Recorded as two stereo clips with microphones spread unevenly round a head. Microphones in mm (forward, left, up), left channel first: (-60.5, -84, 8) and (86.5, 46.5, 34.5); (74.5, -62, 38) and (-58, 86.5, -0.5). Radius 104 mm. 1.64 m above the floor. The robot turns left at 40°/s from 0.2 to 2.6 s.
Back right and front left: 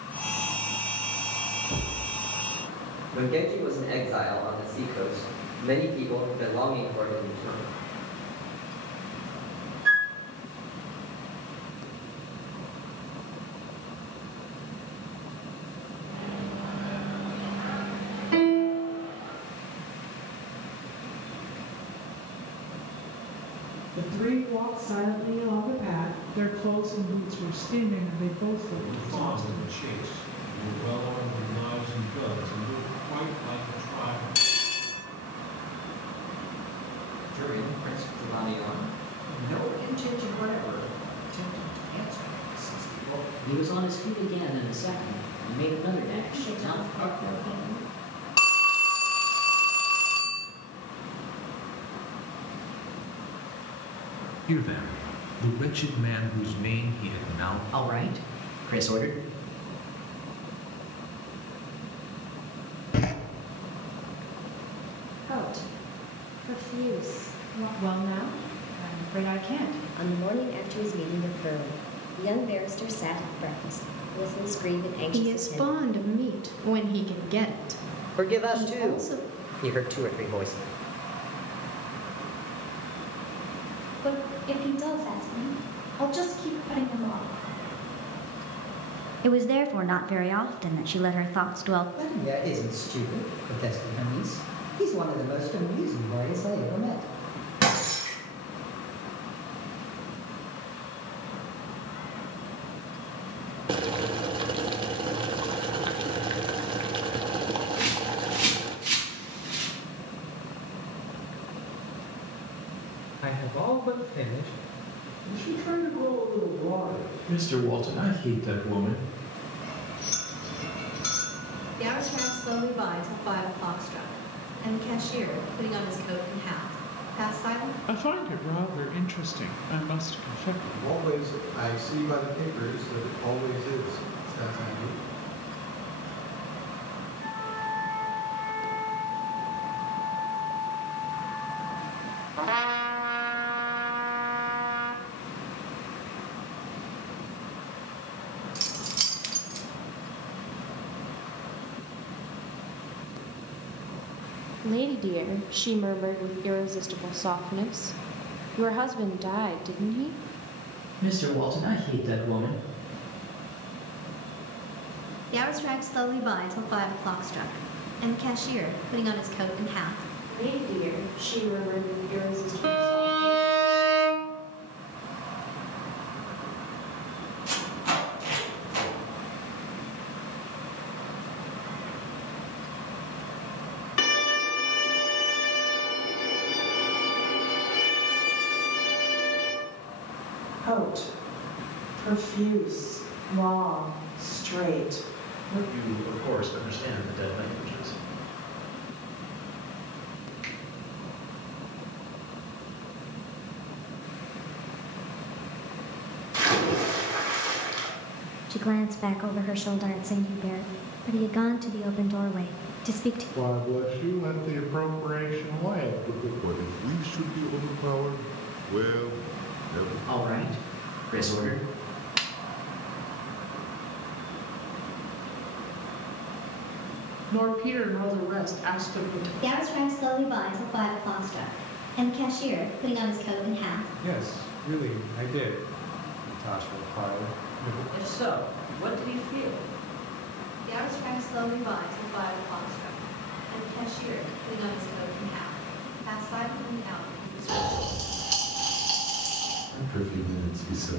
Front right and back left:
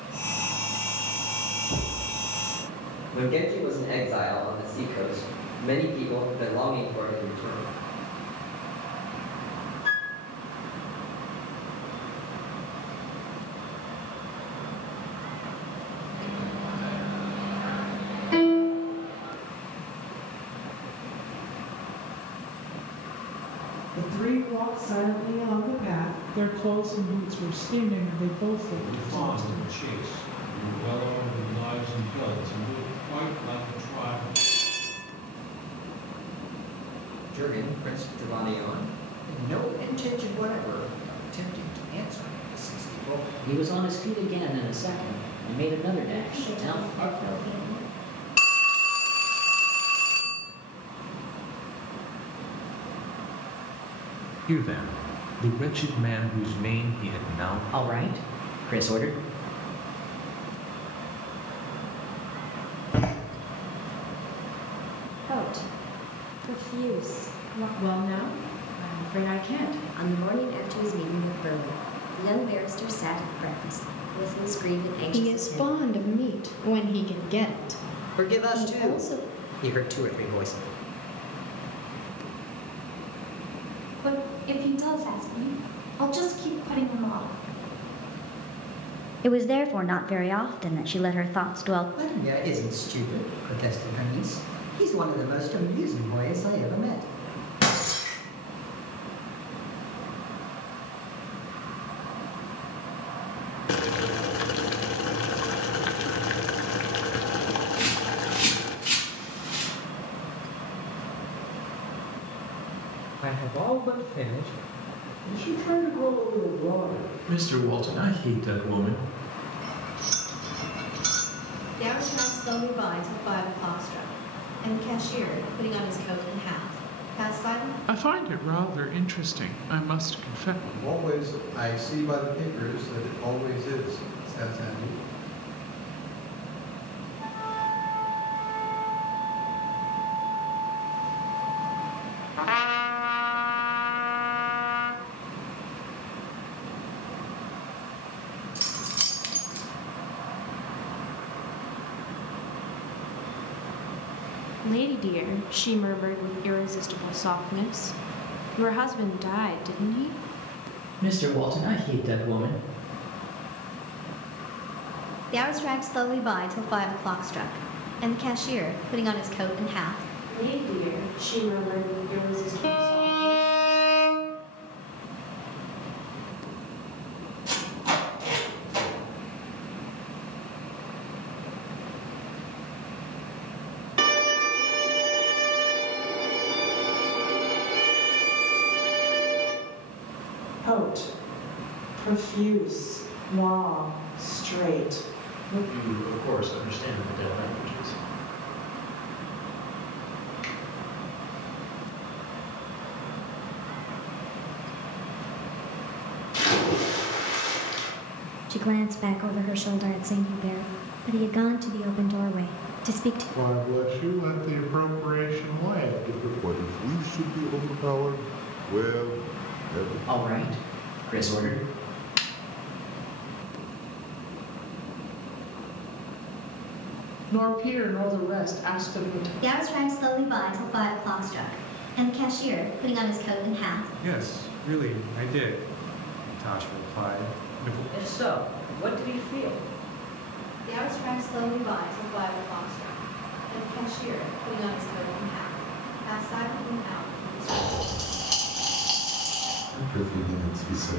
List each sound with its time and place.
1.7 s a thud: 90° left, 2.5 m; by 1.9 s 80° left, 2.5 m
3.1 s a man speaking: 5° left, 2.0 m
9.8 s a flute: 15° left, 1.5 m
16.0 s a microwave: 60° left, 1.8 m
18.3 s a piano: 55° left, 4 m
23.9 s a woman speaking: 5° right, 3 m
26.4 s a woman speaking: 65° left, 0.7 m
28.7 s a man speaking: 25° left, 3 m
34.4 s a bell: 160° right, 1.3 m
37.3 s a man speaking: 70° left, 1.3 m
43.4 s a man speaking: 175° right, 1.1 m
46.1 s a woman speaking: 95° left, 1.8 m
48.4 s a phone ringing: 70° right, 1.1 m
54.5 s a man speaking: 130° right, 1.0 m
57.7 s a man speaking: 50° left, 1.2 m
62.9 s a door slam: 110° right, 0.5 m
65.3 s a woman speaking: 60° left, 0.8 m
67.8 s a woman speaking: 10° right, 2.0 m
70.0 s a woman speaking: 85° right, 0.7 m
75.1 s a woman speaking: 10° left, 0.8 m
78.2 s a man speaking: 40° right, 0.9 m
84.0 s a woman speaking: 130° left, 1.9 m
89.2 s a woman speaking: 40° left, 0.6 m
92.0 s a man speaking: 115° left, 1.7 m
97.6 s breaking glass: 10° left, 4 m
103.7 s boiling: 25° right, 0.5 m
107.8 s a bird: 35° left, 3.5 m
113.2 s a man speaking: 105° right, 0.8 m
115.2 s a woman speaking: 10° left, 3 m
117.3 s a man speaking: 115° left, 2.0 m
119.6 s cutlery clinking: 140° left, 2.5 m
121.8 s a woman speaking: straight ahead, 1.8 m
127.9 s a woman speaking: 160° left, 0.5 m
130.6 s a man speaking: 40° left, 3 m
137.2 s a flute: 40° left, 3.5 m
142.4 s a trumpet: 30° right, 0.6 m
148.6 s keys jangling: 45° left, 0.7 m
154.6 s a woman speaking: 30° right, 0.6 m
161.0 s a man speaking: 70° left, 1.3 m
165.3 s a woman speaking: 40° left, 0.9 m
170.3 s a woman speaking: 25° left, 4 m
172.6 s a violin: 10° left, 0.6 m
177.5 s tape being pulled: 60° left, 2.5 m
184.0 s a violin: 160° right, 1.2 m
190.6 s a woman speaking: 10° left, 4 m
195.7 s a man speaking: straight ahead, 2.5 m
200.4 s a finger snap: 40° left, 2.5 m
206.3 s a splash: 5° right, 1.5 m
208.5 s a woman speaking: 110° left, 0.6 m
213.3 s a man speaking: 130° left, 1.4 m
216.4 s a man speaking: 55° left, 0.7 m
220.1 s a man speaking: 40° left, 2.5 m
222.2 s a snare drum: 45° right, 0.6 m
227.3 s a woman speaking: 20° left, 1.4 m
229.4 s a woman speaking: 105° left, 2.0 m
234.0 s a man speaking: 115° left, 1.0 m
237.9 s a man speaking: 30° left, 2.5 m
240.7 s a woman speaking: 30° left, 4 m
247.5 s a pop: 40° left, 2.5 m
249.7 s a man speaking: 10° left, 4 m